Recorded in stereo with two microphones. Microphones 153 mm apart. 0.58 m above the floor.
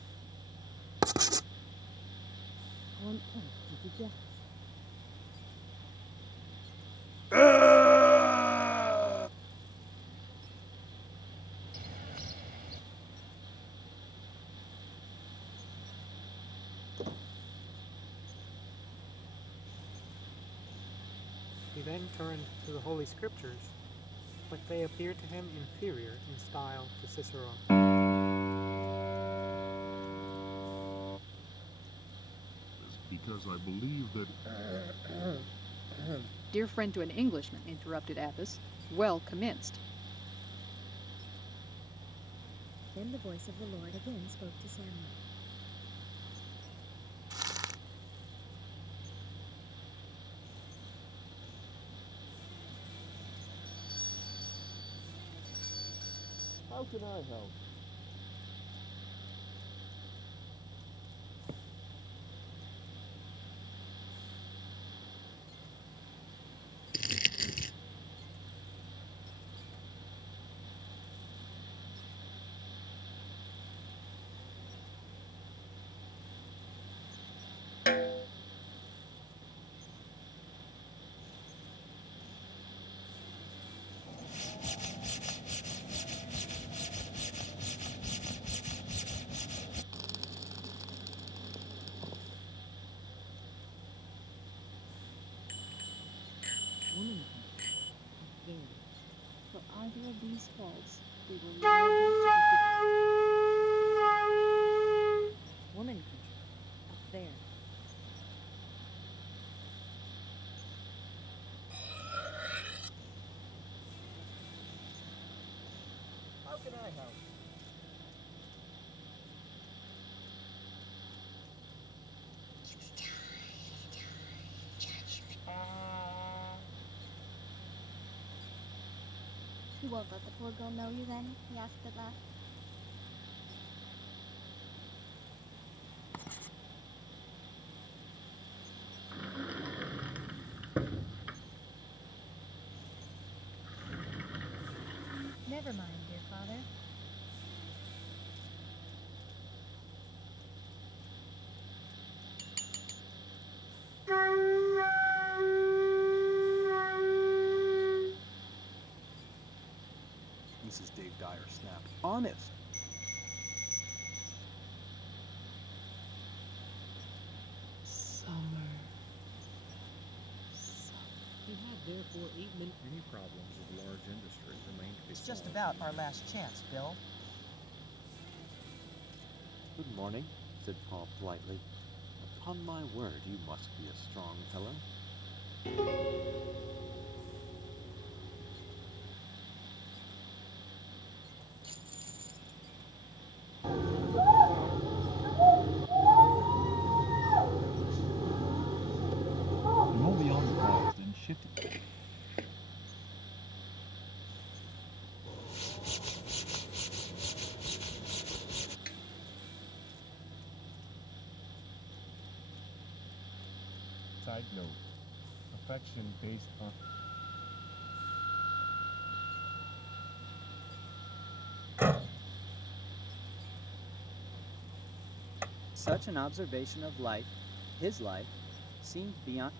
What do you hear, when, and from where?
1.0 s writing: 25° right (ahead or behind)
3.0 s a woman speaking: 20° right (ahead or behind)
7.3 s a shout: 10° left (ahead or behind)
11.7 s a bird: 75° right (ahead or behind)
17.0 s a squeak: 50° right (ahead or behind)
21.8 s a man speaking: 15° left (ahead or behind)
27.7 s a piano: 20° left (ahead or behind)
32.8 s a man speaking: 35° left (ahead or behind)
34.5 s a cough: 25° right (ahead or behind)
36.5 s a woman speaking: 5° left (ahead or behind)
43.0 s a woman speaking: 15° right (ahead or behind)
47.3 s crumpling: 25° right (ahead or behind)
53.6 s a doorbell: 35° left (ahead or behind)
56.7 s a man speaking: 30° left (ahead or behind)
61.5 s a thud: 45° right (ahead or behind)
66.9 s crumpling: 75° left (ahead or behind)
77.9 s a snare drum: 80° left
84.1 s a whoosh: 50° left (ahead or behind)
89.9 s frying: 20° right (ahead or behind)
95.5 s a bicycle bell: 85° right
96.9 s a woman speaking: 55° right (ahead or behind)
99.5 s a woman speaking: 40° right (ahead or behind)
101.6 s a flute: centre (ahead or behind)
105.7 s a woman speaking: 15° left (ahead or behind)
111.7 s cutlery clinking: 10° right (ahead or behind)
116.5 s a man speaking: 25° right (ahead or behind)
122.6 s whispering: 70° left (ahead or behind)
125.5 s a trumpet: 50° left (ahead or behind)
129.8 s a woman speaking: 30° right (ahead or behind)
136.1 s writing: 10° left (ahead or behind)
139.1 s a sliding door: 10° right (ahead or behind)
145.5 s a woman speaking: 5° left (ahead or behind)
152.4 s dishes clattering: 80° right
154.1 s a flute: 20° right (ahead or behind)
160.6 s a man speaking: 20° right (ahead or behind)
162.7 s a bell: 15° left (ahead or behind)
167.8 s whispering: 40° right (ahead or behind)
171.5 s a man speaking: 40° right (ahead or behind)
172.8 s a man speaking: 15° left (ahead or behind)
175.1 s a man speaking: 25° left (ahead or behind)
179.8 s a man speaking: 30° right (ahead or behind)
185.7 s a piano: 55° left (ahead or behind)
191.6 s keys jangling: 35° right (ahead or behind)
193.6 s a scream: 35° right (ahead or behind)
199.9 s a man speaking: 55° right (ahead or behind)
201.6 s dishes clattering: 60° right (ahead or behind)
205.3 s a whoosh: 45° left (ahead or behind)
208.9 s a snare drum: 75° left (ahead or behind)
214.2 s a man speaking: 40° left (ahead or behind)
216.8 s a flute: 35° left (ahead or behind)
221.8 s a door slam: 15° right (ahead or behind)
225.8 s a man speaking: 20° right (ahead or behind)